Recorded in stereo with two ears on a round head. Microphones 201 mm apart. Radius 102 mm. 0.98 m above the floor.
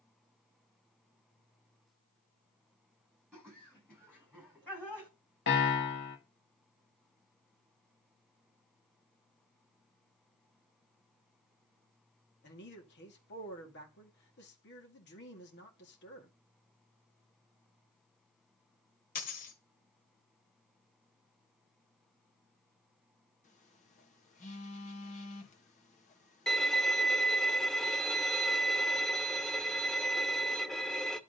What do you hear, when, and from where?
3.3 s laughter: 5° left (ahead or behind), 7 m
5.5 s a piano: 50° left (ahead or behind), 1.5 m
12.4 s a man speaking: 50° left (ahead or behind), 2 m
19.1 s a dropped coin: 40° left (ahead or behind), 1.8 m
23.4 s a phone buzzing: 35° left (ahead or behind), 1.4 m
26.5 s a violin: centre (ahead or behind), 0.8 m